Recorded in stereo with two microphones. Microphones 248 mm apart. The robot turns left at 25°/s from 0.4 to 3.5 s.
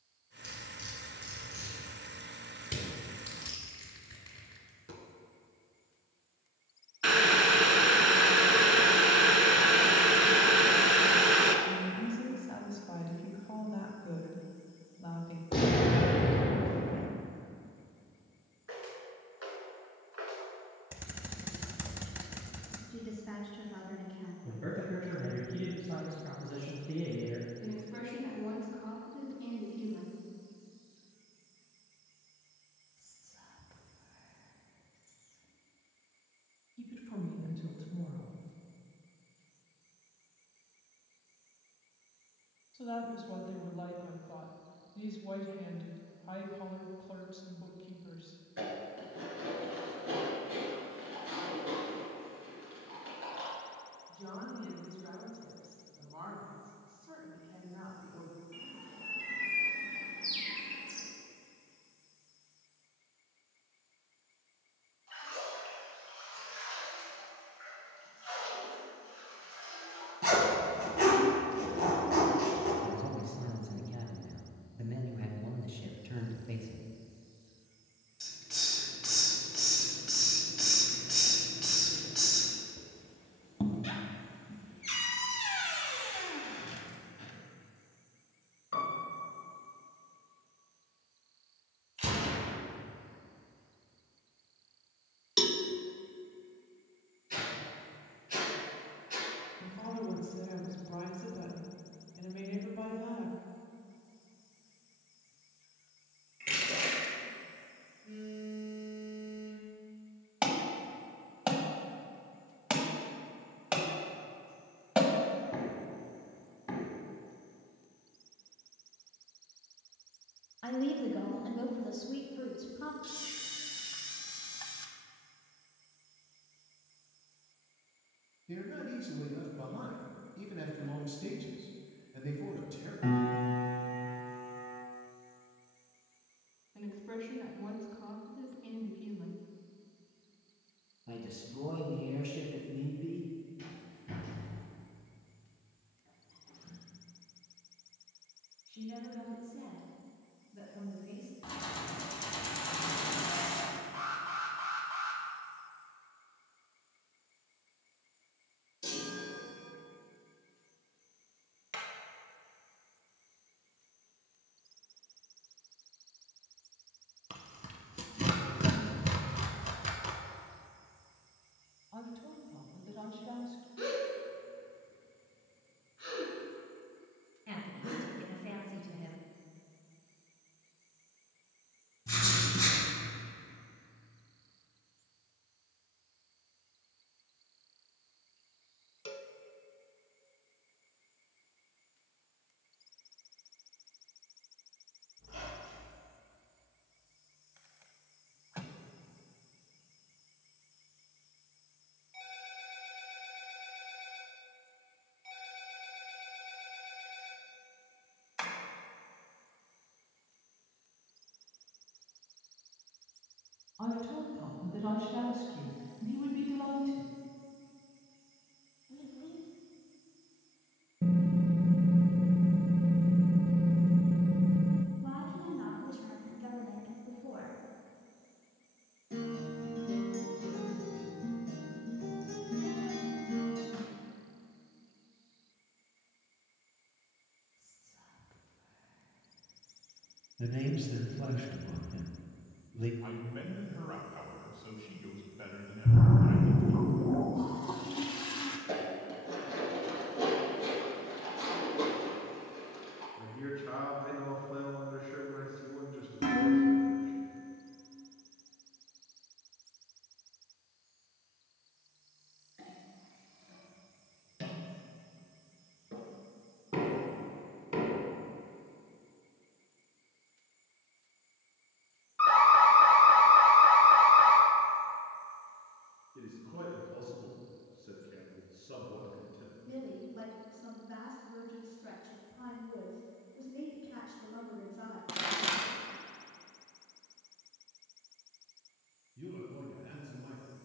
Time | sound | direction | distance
0.4 | cutlery clinking | 65° right (ahead or behind) | 1.9 m
2.7 | crushing | 35° left (ahead or behind) | 1.9 m
4.7 | a dropped coin | 55° right (ahead or behind) | 1.2 m
7.0 | boiling | 75° right (ahead or behind) | 0.7 m
11.7 | a woman speaking | 20° left (ahead or behind) | 1.1 m
15.5 | an explosion | 20° left (ahead or behind) | 1.6 m
18.7 | footsteps | 65° right (ahead or behind) | 2 m
20.9 | typing on a keyboard | 10° right (ahead or behind) | 0.5 m
22.9 | a woman speaking | 5° left (ahead or behind) | 1.5 m
24.4 | a man speaking | 30° right (ahead or behind) | 1.4 m
27.6 | a woman speaking | 15° right (ahead or behind) | 2.5 m
33.0 | whispering | 15° right (ahead or behind) | 1.3 m
36.8 | a woman speaking | 30° left (ahead or behind) | 1.1 m
42.7 | a woman speaking | 20° left (ahead or behind) | 1.0 m
48.6 | dishes clattering | 60° right (ahead or behind) | 2.5 m
54.1 | a woman speaking | 20° right (ahead or behind) | 2 m
58.5 | a bird | 5° left (ahead or behind) | 1.9 m
65.1 | a splash | 65° right (ahead or behind) | 2 m
70.2 | a zipper | 40° right (ahead or behind) | 1.7 m
72.8 | a man speaking | 35° right (ahead or behind) | 1.1 m
78.2 | a hiss | centre (ahead or behind) | 1.6 m
82.8 | a squeak | 25° left (ahead or behind) | 0.9 m
88.7 | a piano | 45° left (ahead or behind) | 1.3 m
92.0 | a gunshot | 25° right (ahead or behind) | 1.1 m
95.4 | a cowbell | centre (ahead or behind) | 0.8 m
97.3 | a whoosh | 35° right (ahead or behind) | 2 m
99.6 | a woman speaking | 30° left (ahead or behind) | 1.3 m
106.4 | crushing | 35° right (ahead or behind) | 1.9 m
108.0 | a phone buzzing | 10° right (ahead or behind) | 3 m
110.4 | an alarm | 5° right (ahead or behind) | 1.2 m
115.5 | knocking | 10° left (ahead or behind) | 1.4 m
120.6 | a woman speaking | 20° left (ahead or behind) | 1.0 m
123.0 | a camera shutter | 20° left (ahead or behind) | 0.6 m
128.5 | a man speaking | 25° right (ahead or behind) | 1.2 m
133.0 | a piano | 35° left (ahead or behind) | 1.3 m
136.8 | a woman speaking | 5° left (ahead or behind) | 1.5 m
141.1 | a man speaking | 35° right (ahead or behind) | 1.4 m
143.6 | a rattle | 35° right (ahead or behind) | 2 m
148.7 | a woman speaking | 40° right (ahead or behind) | 2.5 m
151.4 | keys jangling | 20° left (ahead or behind) | 1.0 m
153.9 | an alarm | 10° right (ahead or behind) | 1.4 m
158.8 | a chime | 15° left (ahead or behind) | 1.4 m
161.7 | hammering | 50° right (ahead or behind) | 1.4 m
167.3 | tearing paper | 30° right (ahead or behind) | 0.7 m
171.9 | a woman speaking | 20° right (ahead or behind) | 1.1 m
173.8 | a gasp | 50° right (ahead or behind) | 1.8 m
177.5 | a woman speaking | 35° right (ahead or behind) | 1.7 m
182.1 | writing | 15° left (ahead or behind) | 2.5 m
189.1 | a cowbell | 25° left (ahead or behind) | 0.5 m
195.2 | a squeak | 70° right (ahead or behind) | 2.5 m
197.6 | a rattle | 10° right (ahead or behind) | 0.6 m
202.1 | a ringtone | 30° right (ahead or behind) | 2.5 m
208.4 | tapping | centre (ahead or behind) | 1.6 m
213.8 | a woman speaking | 10° right (ahead or behind) | 1.6 m
218.9 | a child speaking | 20° left (ahead or behind) | 1.0 m
221.0 | typing on a keyboard | 35° right (ahead or behind) | 0.6 m
225.0 | a woman speaking | 65° right (ahead or behind) | 3 m
229.1 | a guitar | 40° right (ahead or behind) | 2.5 m
233.7 | a snare drum | 15° right (ahead or behind) | 1.7 m
237.6 | whispering | 15° right (ahead or behind) | 1.3 m
240.4 | a man speaking | 30° right (ahead or behind) | 1.0 m
243.0 | a man speaking | 20° right (ahead or behind) | 1.3 m
245.8 | a splash | 60° left (ahead or behind) | 1.1 m
247.3 | a toilet flushing | 20° left (ahead or behind) | 0.6 m
248.7 | dishes clattering | 15° right (ahead or behind) | 2.5 m
253.2 | a man speaking | 5° right (ahead or behind) | 2 m
256.2 | dishes clattering | 30° right (ahead or behind) | 1.9 m
262.6 | a clink | 55° right (ahead or behind) | 1.9 m
266.7 | knocking | 25° right (ahead or behind) | 2 m
272.2 | an alarm | 5° left (ahead or behind) | 2 m
276.1 | a man speaking | 40° right (ahead or behind) | 2.5 m
279.6 | a woman speaking | 45° right (ahead or behind) | 2.0 m
285.1 | a pop | 25° right (ahead or behind) | 1.1 m
289.2 | a man speaking | 40° right (ahead or behind) | 1.3 m